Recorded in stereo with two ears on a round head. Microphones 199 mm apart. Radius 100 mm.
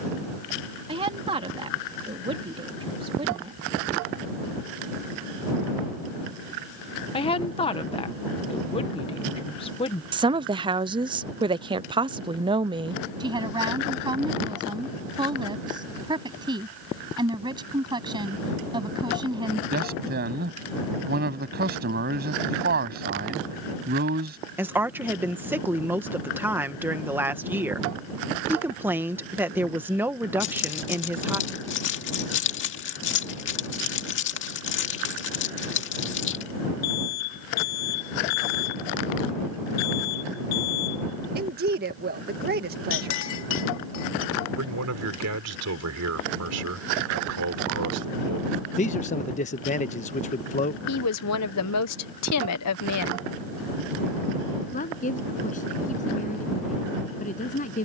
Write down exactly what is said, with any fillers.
I hadn't thought of that. It would be dangerous, wouldn't it? I hadn't thought of that. It would be dangerous, wouldn't it? Some of the houses, where they can't possibly know me. She had a round and prominent bosom, full lips, perfect teeth, and the rich complexion of a Cochin hen. Just then, one of the customers at the far side rose. As Archer had been sickly most of the time during the last year, he complained that there was no reduction in his hot. Indeed it will. The greatest pleasure. Bring one of your gadgets over here, Mercer. Called across the globe. These are some of the disadvantages which would flow. He was one of the most timid of men. Love gives the push that keeps a married, but it does not give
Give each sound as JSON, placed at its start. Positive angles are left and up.
{"t": 0.9, "sound": "a woman speaking", "side_deg": -25}
{"t": 7.1, "sound": "a woman speaking", "side_deg": 25}
{"t": 10.1, "sound": "a woman speaking", "side_deg": -20}
{"t": 13.2, "sound": "a woman speaking", "side_deg": -20}
{"t": 19.7, "sound": "a man speaking", "side_deg": -45}
{"t": 24.6, "sound": "a woman speaking", "side_deg": -10}
{"t": 30.4, "sound": "keys jangling", "side_deg": 55}
{"t": 36.8, "sound": "an alarm", "side_deg": 45}
{"t": 41.4, "sound": "a woman speaking", "side_deg": -45}
{"t": 42.9, "sound": "a clink", "side_deg": 65}
{"t": 44.6, "sound": "a man speaking", "side_deg": -80}
{"t": 48.8, "sound": "a man speaking", "side_deg": 35}
{"t": 50.9, "sound": "a woman speaking", "side_deg": 90}
{"t": 54.7, "sound": "a woman speaking", "side_deg": 35}